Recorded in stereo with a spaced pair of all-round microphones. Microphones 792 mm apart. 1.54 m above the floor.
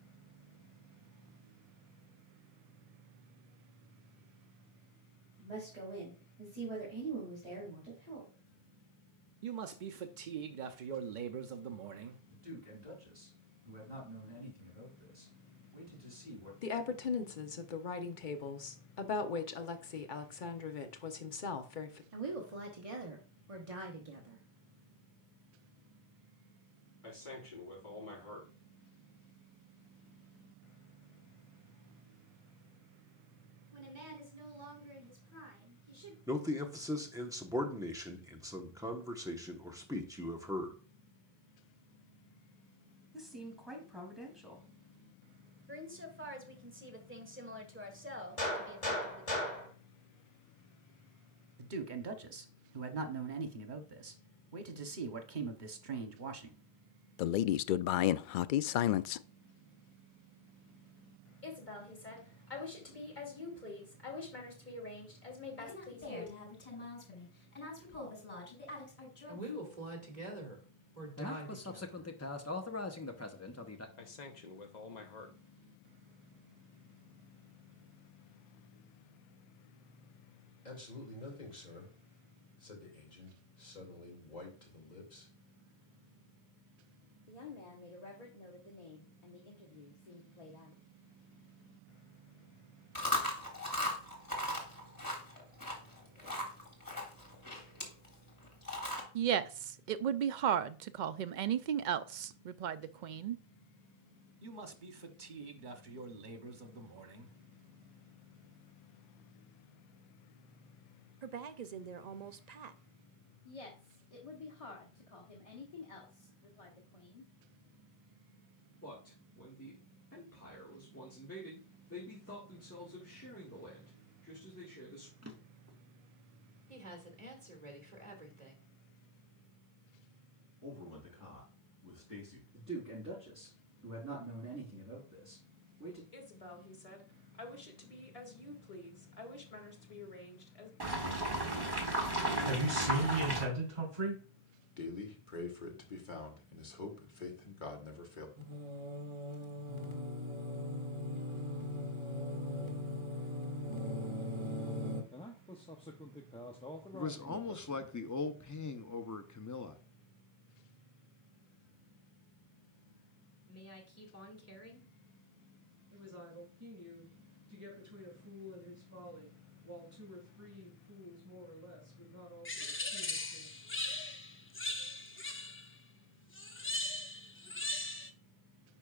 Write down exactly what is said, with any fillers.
You must go in and see whether anyone was there in want of help. You must be fatigued after your labors of the morning. Duke and Duchess, who had not known anything about this, waited to see what... The appurtenances of the writing tables, about which Alexei Alexandrovich was himself very... And we will fly together, or die together. I sanction with all my heart. When a man is no longer in his prime, he should... Note the emphasis and subordination in some conversation or speech you have heard. This seemed quite providential. For insofar as we conceive a thing similar to ourselves to be effectively... The Duke and Duchess, who had not known anything about this, waited to see what came of this strange washing. The lady stood by in haughty silence. Isabel, he said, I wish it to be as you please. I wish matters to be arranged as may best please you. I cannot bear to have her ten miles from me, and as for Pulvis Lodge, the attics are dreadful. And we will fly together, or die. An act was subsequently passed authorizing the President of the United... I sanction with all my heart. Absolutely nothing, sir, said the agent, suddenly white to the lips. The young man made a reverent note of the name, and the interview seemed played out. Yes, it would be hard to call him anything else, replied the Queen. You must be fatigued after your labors of the morning. Her bag is in there almost packed. Yes, it would be hard to call him anything else, replied the Queen. But when the Empire was once invaded, they bethought themselves of sharing the land, just as they share this. He has an answer ready for everything. Over went the car, with Stacy. The Duke and Duchess, who had not known anything about this, waited. Isabel, he said, I wish it to be as you please. I wish matters to be arranged as... Have you seen the intendant, Humphrey? Daily pray for it to be found, and his hope and faith in God never fail. An act was subsequently passed authorizing... It was almost like the old paying over Camilla. May I keep on caring? It was idle, he knew, to get between a fool and his folly, while two or three fools more or less would not alter the human.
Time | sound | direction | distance
5.4 | a woman speaking | 55° right (ahead or behind) | 2.5 m
9.4 | a man speaking | 75° right (ahead or behind) | 0.7 m
12.3 | a man speaking | 35° right (ahead or behind) | 5.5 m
16.6 | a woman speaking | 75° left (ahead or behind) | 1.0 m
22.1 | a woman speaking | 45° right (ahead or behind) | 1.1 m
27.0 | a man speaking | 85° left | 4.5 m
33.7 | a woman speaking | 30° right (ahead or behind) | 5.5 m
36.3 | a man speaking | 5° right (ahead or behind) | 1.1 m
43.1 | a woman speaking | centre (ahead or behind) | 2.5 m
45.7 | a woman speaking | 15° right (ahead or behind) | 1.5 m
48.4 | a gunshot | 60° left (ahead or behind) | 2.5 m
51.6 | a man speaking | 75° right (ahead or behind) | 1.1 m
57.2 | a man speaking | 85° left | 0.6 m
61.4 | a woman speaking | 75° left (ahead or behind) | 3 m
65.6 | a woman speaking | 80° left | 5.5 m
69.3 | a woman speaking | 55° right (ahead or behind) | 2.5 m
71.2 | a man speaking | 20° left (ahead or behind) | 0.9 m
74.0 | a man speaking | 60° left (ahead or behind) | 0.9 m
80.7 | a man speaking | 60° left (ahead or behind) | 2.5 m
87.3 | a woman speaking | 55° left (ahead or behind) | 1.3 m
93.0 | chewing | 25° left (ahead or behind) | 1.6 m
99.2 | a woman speaking | 70° right (ahead or behind) | 0.6 m
104.4 | a man speaking | 75° right (ahead or behind) | 1.1 m
111.2 | a woman speaking | 60° right (ahead or behind) | 0.7 m
113.5 | a woman speaking | 45° left (ahead or behind) | 1.2 m
118.8 | a man speaking | 20° left (ahead or behind) | 1.8 m
125.2 | a drawer | 20° right (ahead or behind) | 0.9 m
126.7 | a woman speaking | 55° right (ahead or behind) | 2 m
130.6 | a man speaking | 80° left | 4.5 m
132.5 | a man speaking | 20° right (ahead or behind) | 4 m
136.1 | a woman speaking | 45° left (ahead or behind) | 1.7 m
140.8 | boiling | 30° right (ahead or behind) | 1.3 m
142.4 | a man speaking | 60° right (ahead or behind) | 4 m
144.8 | a man speaking | 75° left (ahead or behind) | 1.5 m
148.4 | singing | 40° right (ahead or behind) | 1.3 m
155.1 | a man speaking | 10° left (ahead or behind) | 0.6 m
156.9 | a man speaking | 25° left (ahead or behind) | 0.6 m
163.5 | a woman speaking | 20° left (ahead or behind) | 1.9 m
165.9 | a woman speaking | 20° right (ahead or behind) | 2.5 m
172.4 | a bird | 20° left (ahead or behind) | 0.5 m